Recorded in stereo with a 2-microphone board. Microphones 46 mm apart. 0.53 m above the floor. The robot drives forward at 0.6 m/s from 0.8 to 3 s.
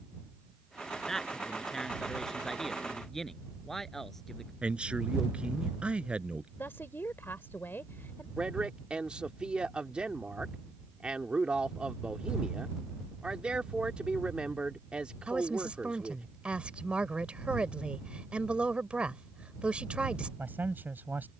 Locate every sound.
1.1 s a man speaking: 10° left (ahead or behind)
4.6 s a man speaking: 25° right (ahead or behind)
6.6 s a woman speaking: 60° left (ahead or behind)
8.4 s a man speaking: 25° right (ahead or behind)
15.3 s a woman speaking: 25° right (ahead or behind)
20.4 s a man speaking: 50° right (ahead or behind)